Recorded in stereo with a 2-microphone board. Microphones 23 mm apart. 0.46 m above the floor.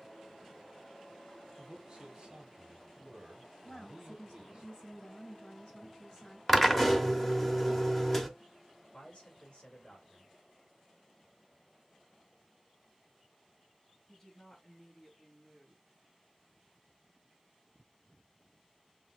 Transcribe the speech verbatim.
Well, second suggestion down and join us on to your side. Wise had been said about him. He did not immediately move.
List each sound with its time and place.
1.6 s a man speaking: 35° right (ahead or behind), 1.3 m
3.6 s a woman speaking: 45° left (ahead or behind), 2.5 m
6.5 s a drill: 10° left (ahead or behind), 0.7 m
8.9 s a man speaking: 50° left (ahead or behind), 1.8 m
14.1 s a woman speaking: 20° left (ahead or behind), 3.5 m